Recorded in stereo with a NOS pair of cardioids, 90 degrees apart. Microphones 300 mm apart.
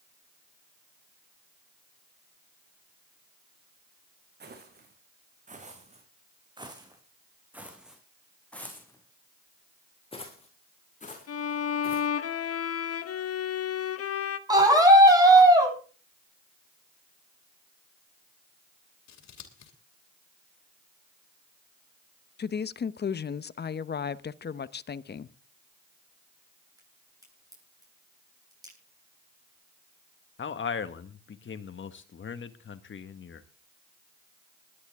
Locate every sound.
4.4 s footsteps: 35° right, 4 m; by 12.1 s 30° left, 4.5 m
11.3 s a violin: 50° left, 1.1 m
14.5 s a scream: 10° right, 9.5 m
19.1 s scissors: 60° left, 3 m
22.4 s a woman speaking: 35° left, 0.8 m
26.8 s a crack: 10° right, 9.5 m
30.4 s a man speaking: 40° left, 1.5 m